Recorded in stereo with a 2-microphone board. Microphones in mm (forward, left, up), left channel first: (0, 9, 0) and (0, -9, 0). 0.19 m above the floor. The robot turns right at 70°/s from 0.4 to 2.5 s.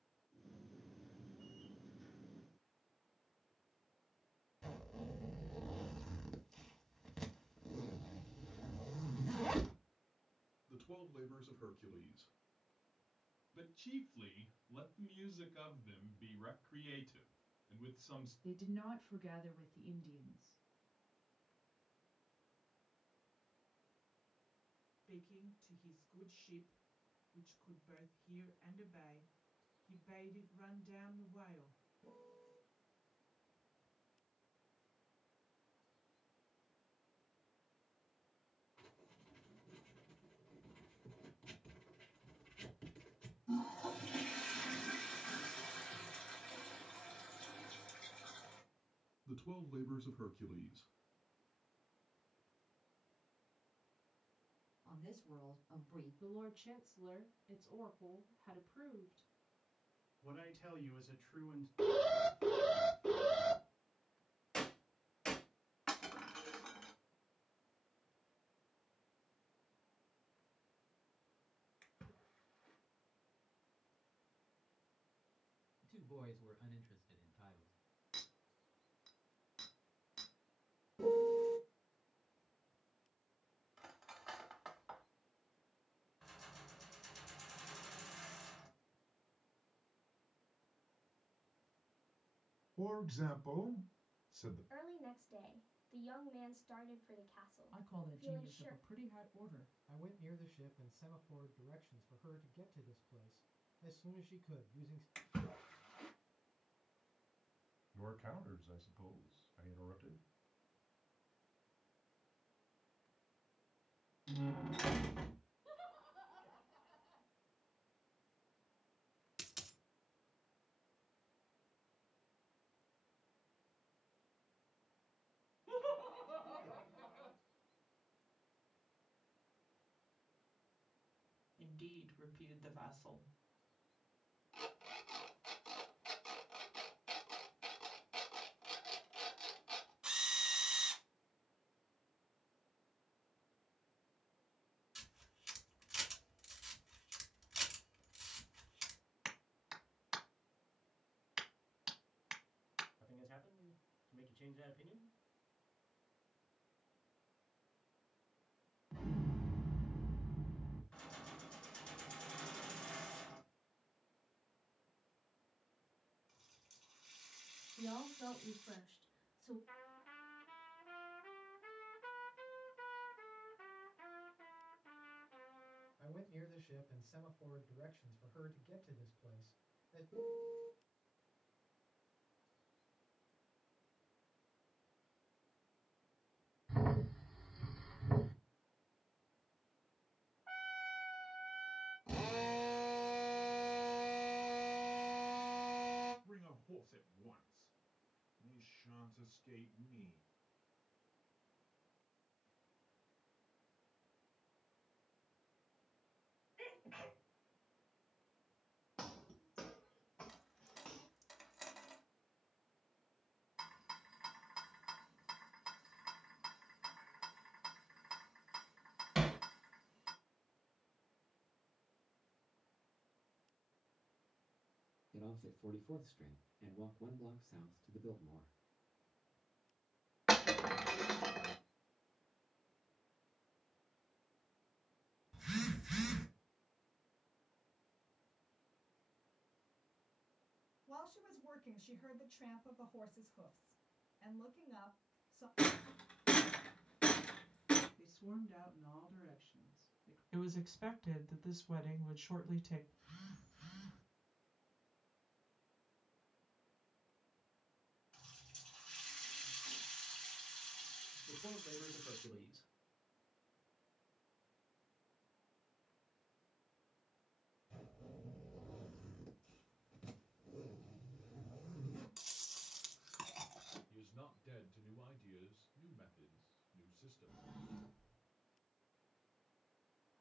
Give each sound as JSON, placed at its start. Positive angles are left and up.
{"t": 4.6, "sound": "a zipper", "side_deg": 20, "distance_m": 0.6}
{"t": 10.7, "sound": "a man speaking", "side_deg": 30, "distance_m": 1.9}
{"t": 13.5, "sound": "a man speaking", "side_deg": 35, "distance_m": 2.0}
{"t": 18.4, "sound": "a woman speaking", "side_deg": -20, "distance_m": 1.5}
{"t": 25.1, "sound": "a woman speaking", "side_deg": 45, "distance_m": 2.0}
{"t": 32.0, "sound": "a piano", "side_deg": 10, "distance_m": 0.6}
{"t": 38.8, "sound": "writing", "side_deg": 50, "distance_m": 2.0}
{"t": 43.5, "sound": "a toilet flushing", "side_deg": 65, "distance_m": 2.0}
{"t": 49.3, "sound": "a man speaking", "side_deg": 0, "distance_m": 1.4}
{"t": 54.9, "sound": "a woman speaking", "side_deg": 50, "distance_m": 2.0}
{"t": 56.2, "sound": "a woman speaking", "side_deg": -20, "distance_m": 1.6}
{"t": 60.2, "sound": "a man speaking", "side_deg": 45, "distance_m": 2.5}
{"t": 61.8, "sound": "an alarm", "side_deg": 30, "distance_m": 1.7}
{"t": 64.5, "sound": "a gunshot", "side_deg": 35, "distance_m": 0.8}
{"t": 65.9, "sound": "breaking glass", "side_deg": 35, "distance_m": 1.1}
{"t": 71.8, "sound": "a splash", "side_deg": 50, "distance_m": 1.1}
{"t": 75.8, "sound": "a man speaking", "side_deg": 55, "distance_m": 2.5}
{"t": 78.1, "sound": "a clink", "side_deg": 20, "distance_m": 0.7}
{"t": 81.0, "sound": "a piano", "side_deg": 0, "distance_m": 0.7}
{"t": 83.8, "sound": "cutlery clinking", "side_deg": -15, "distance_m": 0.7}
{"t": 86.2, "sound": "keys jangling", "side_deg": 15, "distance_m": 1.4}
{"t": 92.8, "sound": "a man speaking", "side_deg": -20, "distance_m": 1.1}
{"t": 94.7, "sound": "a woman speaking", "side_deg": 30, "distance_m": 1.3}
{"t": 97.7, "sound": "a woman speaking", "side_deg": -25, "distance_m": 1.2}
{"t": 99.9, "sound": "a man speaking", "side_deg": -15, "distance_m": 1.7}
{"t": 105.2, "sound": "a splash", "side_deg": 40, "distance_m": 1.3}
{"t": 107.9, "sound": "a man speaking", "side_deg": -20, "distance_m": 1.0}
{"t": 114.3, "sound": "a door slam", "side_deg": 30, "distance_m": 1.1}
{"t": 115.7, "sound": "laughter", "side_deg": -10, "distance_m": 1.1}
{"t": 119.4, "sound": "a dropped coin", "side_deg": -10, "distance_m": 0.5}
{"t": 125.7, "sound": "laughter", "side_deg": 30, "distance_m": 1.6}
{"t": 131.6, "sound": "a woman speaking", "side_deg": 25, "distance_m": 1.3}
{"t": 134.5, "sound": "an alarm clock", "side_deg": 45, "distance_m": 0.7}
{"t": 140.0, "sound": "a drill", "side_deg": -45, "distance_m": 0.8}
{"t": 144.9, "sound": "a camera shutter", "side_deg": -5, "distance_m": 1.4}
{"t": 149.2, "sound": "a clap", "side_deg": -25, "distance_m": 1.1}
{"t": 153.0, "sound": "a man speaking", "side_deg": 25, "distance_m": 1.4}
{"t": 158.9, "sound": "an explosion", "side_deg": 10, "distance_m": 0.8}
{"t": 160.9, "sound": "keys jangling", "side_deg": 65, "distance_m": 1.6}
{"t": 166.3, "sound": "a running tap", "side_deg": 5, "distance_m": 1.3}
{"t": 167.8, "sound": "a woman speaking", "side_deg": 0, "distance_m": 1.1}
{"t": 169.7, "sound": "a trumpet", "side_deg": 70, "distance_m": 1.3}
{"t": 176.0, "sound": "a man speaking", "side_deg": 50, "distance_m": 2.5}
{"t": 180.1, "sound": "a piano", "side_deg": 65, "distance_m": 1.0}
{"t": 186.7, "sound": "a crack", "side_deg": 5, "distance_m": 1.0}
{"t": 190.5, "sound": "a trumpet", "side_deg": 65, "distance_m": 2.0}
{"t": 192.1, "sound": "a drill", "side_deg": 55, "distance_m": 1.9}
{"t": 196.2, "sound": "a man speaking", "side_deg": 45, "distance_m": 1.9}
{"t": 206.6, "sound": "a sneeze", "side_deg": 55, "distance_m": 2.0}
{"t": 209.0, "sound": "footsteps", "side_deg": 45, "distance_m": 1.0}
{"t": 210.3, "sound": "a dropped coin", "side_deg": -5, "distance_m": 0.6}
{"t": 213.6, "sound": "a rattle", "side_deg": -35, "distance_m": 0.9}
{"t": 219.2, "sound": "hammering", "side_deg": -15, "distance_m": 0.8}
{"t": 225.1, "sound": "a man speaking", "side_deg": 45, "distance_m": 1.4}
{"t": 230.3, "sound": "breaking glass", "side_deg": 0, "distance_m": 0.8}
{"t": 235.3, "sound": "a phone buzzing", "side_deg": -10, "distance_m": 1.0}
{"t": 240.9, "sound": "a woman speaking", "side_deg": 55, "distance_m": 2.5}
{"t": 245.6, "sound": "a rattle", "side_deg": 75, "distance_m": 0.5}
{"t": 248.0, "sound": "a woman speaking", "side_deg": 35, "distance_m": 2.0}
{"t": 250.3, "sound": "a woman speaking", "side_deg": -20, "distance_m": 1.0}
{"t": 252.9, "sound": "a phone buzzing", "side_deg": 65, "distance_m": 1.7}
{"t": 258.1, "sound": "a running tap", "side_deg": 60, "distance_m": 1.6}
{"t": 261.3, "sound": "a man speaking", "side_deg": 15, "distance_m": 1.6}
{"t": 267.7, "sound": "a zipper", "side_deg": 50, "distance_m": 2.0}
{"t": 272.2, "sound": "chewing", "side_deg": -10, "distance_m": 0.6}
{"t": 273.9, "sound": "a man speaking", "side_deg": 50, "distance_m": 2.0}
{"t": 277.3, "sound": "a drawer", "side_deg": 70, "distance_m": 1.6}